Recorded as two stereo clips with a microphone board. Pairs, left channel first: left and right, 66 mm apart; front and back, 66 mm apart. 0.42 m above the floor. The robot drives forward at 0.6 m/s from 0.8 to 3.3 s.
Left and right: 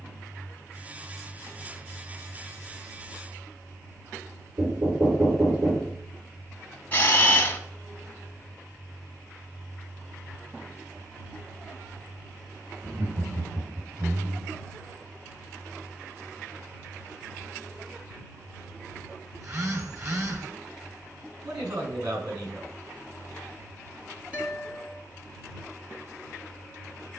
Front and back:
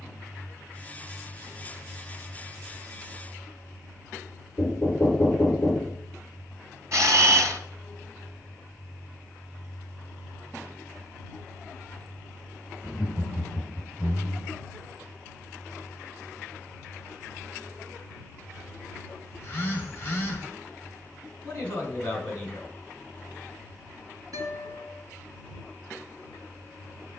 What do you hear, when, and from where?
4.6 s knocking: 75° right, 5.5 m
6.9 s a camera shutter: 150° left, 1.7 m
12.8 s laughter: 105° right, 1.2 m
19.3 s a phone buzzing: 55° right, 2.5 m
21.4 s a man speaking: 65° right, 4 m
24.3 s a guitar: 160° right, 3 m